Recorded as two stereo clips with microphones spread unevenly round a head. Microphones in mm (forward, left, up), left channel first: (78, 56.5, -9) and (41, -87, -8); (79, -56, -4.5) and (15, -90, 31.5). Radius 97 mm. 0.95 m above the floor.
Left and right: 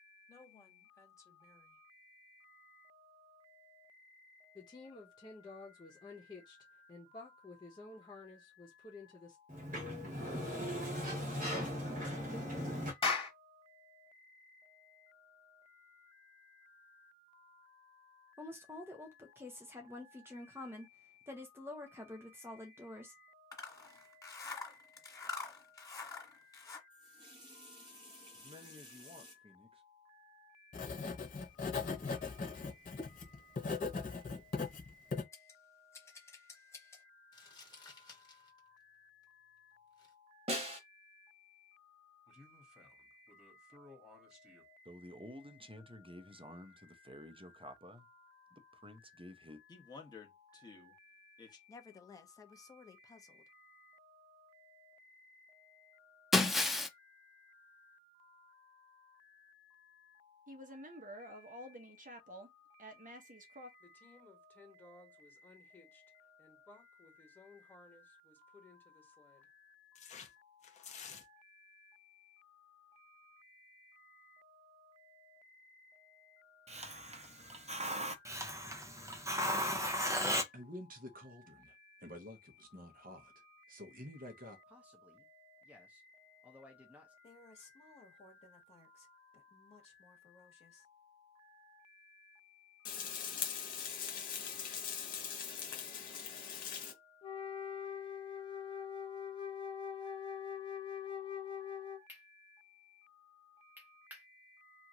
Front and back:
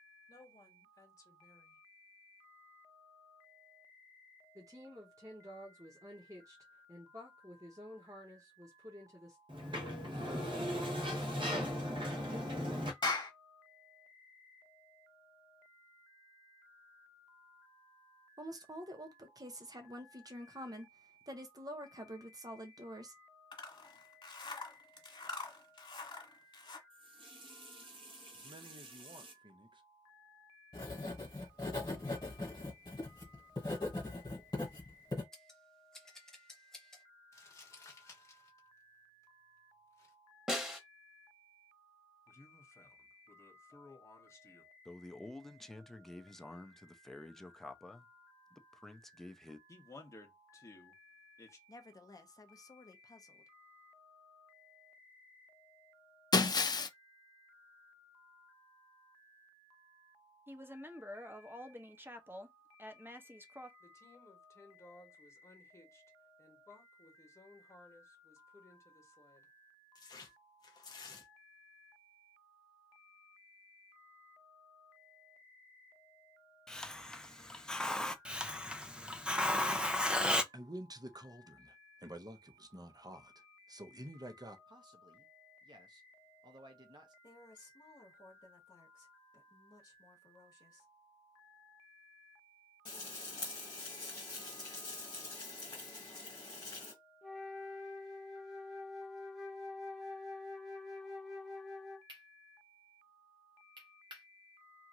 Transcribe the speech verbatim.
No one, answered Mary. The team of ten dogs was unhitched, and Buck, with his own harness, was put into the... Almost all the old bookcases had one feature in common, that is, the lower cupboard with solid doors. As many as you want, Phoenix. What you have found, with a thorough honesty of... So the old enchanter gave his arm to the fairy Jocapa. The prince gave his... He wondered, too, if... Nevertheless, I was sorely puzzled. He was a member of Albany Chapel at Massey's Cross. The team of ten dogs was unhitched, and Buck, with his own harness, was put into the sled. I went to the cauldron, and by luck it was not hot, so in it I got... Possibly, yes, although I did not... They are a smaller horde than the Tharks, but much more ferocious.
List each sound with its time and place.
0.3 s a woman speaking: 5° left, 1.6 m
4.5 s a woman speaking: 135° left, 0.8 m
9.5 s a sliding door: 135° right, 1.1 m
13.0 s a clap: 25° left, 1.5 m
18.4 s a woman speaking: 150° right, 0.6 m
23.5 s a zipper: 10° left, 1.8 m
26.9 s a running tap: 175° right, 0.5 m
28.3 s a man speaking: 145° right, 0.6 m
30.7 s writing: 100° left, 1.0 m
35.3 s scissors: 20° left, 0.8 m
37.3 s crumpling: 15° left, 1.5 m
40.5 s a snare drum: 120° right, 0.9 m
42.3 s a man speaking: 15° right, 1.4 m
44.9 s a man speaking: 50° right, 0.6 m
49.7 s a man speaking: 15° left, 1.3 m
51.7 s a woman speaking: 10° left, 0.9 m
56.3 s breaking glass: 15° right, 0.6 m
60.5 s a woman speaking: 80° right, 0.8 m
63.8 s a woman speaking: straight ahead, 1.6 m
70.0 s tearing paper: 35° left, 0.8 m
76.7 s a hiss: 55° right, 0.6 m
78.2 s a hiss: 45° right, 0.6 m
80.5 s a man speaking: 105° right, 0.7 m
84.7 s a man speaking: straight behind, 0.6 m
87.2 s a woman speaking: 30° left, 1.4 m
92.8 s frying: 100° left, 1.0 m
97.2 s a flute: 60° left, 0.7 m
102.1 s cutlery clinking: 175° left, 0.6 m